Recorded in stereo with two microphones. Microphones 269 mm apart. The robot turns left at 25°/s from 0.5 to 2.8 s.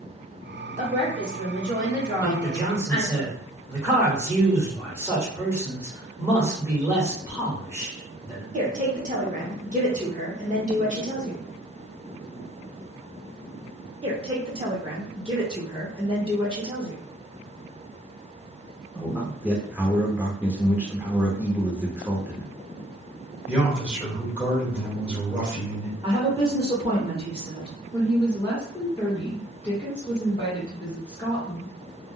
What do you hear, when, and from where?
0.8 s a woman speaking: 135° right, 1.8 m; by 3.2 s 170° left, 1.8 m
2.2 s a man speaking: 20° right (ahead or behind), 1.3 m; by 8.4 s 10° right (ahead or behind), 1.3 m
8.5 s a woman speaking: 30° right (ahead or behind), 0.9 m
14.0 s a woman speaking: 20° right (ahead or behind), 0.7 m
18.9 s a man speaking: 5° right (ahead or behind), 0.7 m
23.5 s a man speaking: 5° right (ahead or behind), 1.6 m
26.0 s a woman speaking: 20° right (ahead or behind), 1.1 m
27.9 s a woman speaking: 10° left (ahead or behind), 1.2 m